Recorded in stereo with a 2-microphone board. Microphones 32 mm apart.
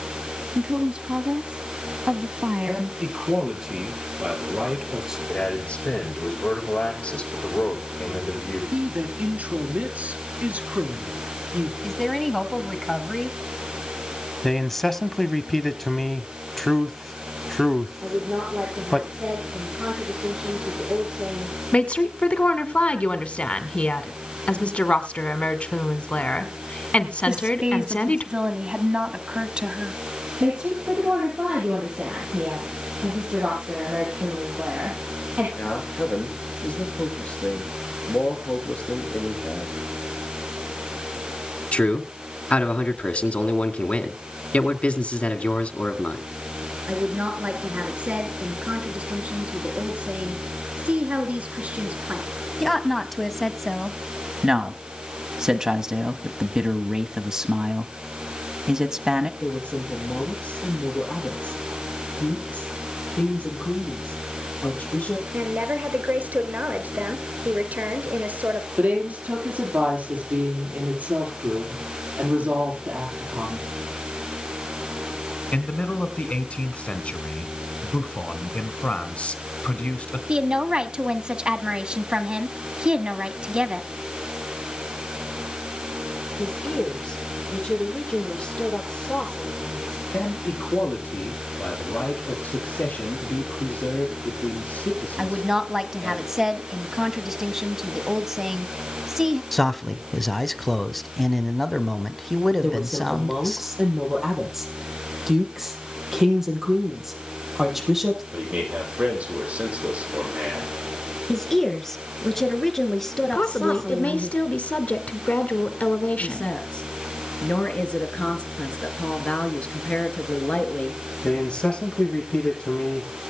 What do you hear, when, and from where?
0.6 s a woman speaking: 35° right (ahead or behind), 1.3 m
2.6 s a man speaking: 20° right (ahead or behind), 4.5 m
5.3 s a man speaking: 40° left (ahead or behind), 8.5 m
8.7 s a man speaking: 55° right (ahead or behind), 3 m
11.8 s a woman speaking: 10° left (ahead or behind), 1.1 m
14.4 s a man speaking: 10° left (ahead or behind), 1.0 m
18.0 s a woman speaking: 30° right (ahead or behind), 8 m
21.7 s a woman speaking: 45° left (ahead or behind), 1.7 m
27.2 s a woman speaking: 30° right (ahead or behind), 1.3 m
30.4 s a woman speaking: 45° right (ahead or behind), 7 m
35.6 s a man speaking: 50° left (ahead or behind), 4 m
41.7 s a man speaking: 50° left (ahead or behind), 2 m
46.9 s a woman speaking: 50° right (ahead or behind), 3 m
52.6 s a woman speaking: 10° left (ahead or behind), 1.5 m
54.4 s a man speaking: 20° right (ahead or behind), 1.1 m
59.4 s a woman speaking: 50° left (ahead or behind), 5 m
65.3 s a woman speaking: 70° right (ahead or behind), 3 m
68.8 s a woman speaking: 60° right (ahead or behind), 7 m
75.5 s a man speaking: 50° left (ahead or behind), 2.5 m
80.3 s a woman speaking: 30° right (ahead or behind), 1.5 m
86.4 s a woman speaking: 35° left (ahead or behind), 7.5 m
90.1 s a man speaking: 60° left (ahead or behind), 4.5 m
95.2 s a woman speaking: 15° right (ahead or behind), 1.7 m
99.5 s a man speaking: 5° left (ahead or behind), 1.0 m
102.6 s a woman speaking: 10° right (ahead or behind), 6 m
108.3 s a man speaking: 50° right (ahead or behind), 9 m
111.3 s a woman speaking: 15° left (ahead or behind), 3 m
113.3 s a woman speaking: 60° left (ahead or behind), 1.8 m
116.2 s a woman speaking: 45° left (ahead or behind), 3 m
121.2 s a man speaking: 35° left (ahead or behind), 7 m